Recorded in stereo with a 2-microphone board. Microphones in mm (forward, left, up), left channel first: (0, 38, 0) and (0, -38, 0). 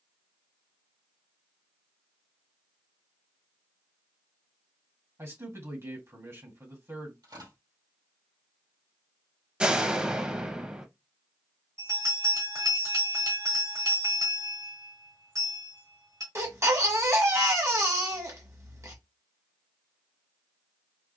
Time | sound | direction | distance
5.2 | a man speaking | 40° right (ahead or behind) | 1.7 m
7.2 | tearing paper | 80° right | 3 m
9.6 | a door slam | 10° right (ahead or behind) | 0.7 m
11.8 | a bell | 50° right (ahead or behind) | 2.5 m
16.4 | a baby crying | 45° right (ahead or behind) | 1.2 m